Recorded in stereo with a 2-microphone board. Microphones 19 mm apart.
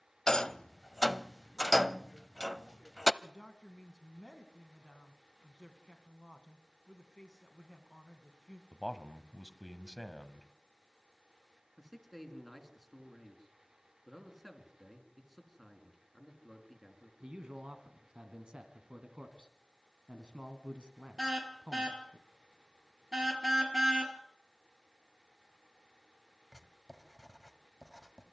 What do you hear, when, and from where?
0.3 s a rattle: 40° left (ahead or behind), 0.5 m
3.2 s a woman speaking: 35° left (ahead or behind), 2.5 m
8.7 s a man speaking: 10° left (ahead or behind), 1.6 m
11.8 s a man speaking: centre (ahead or behind), 3.5 m
17.2 s a man speaking: 55° right (ahead or behind), 2.0 m
21.2 s a car horn: 35° right (ahead or behind), 3 m
26.5 s writing: 10° left (ahead or behind), 1.8 m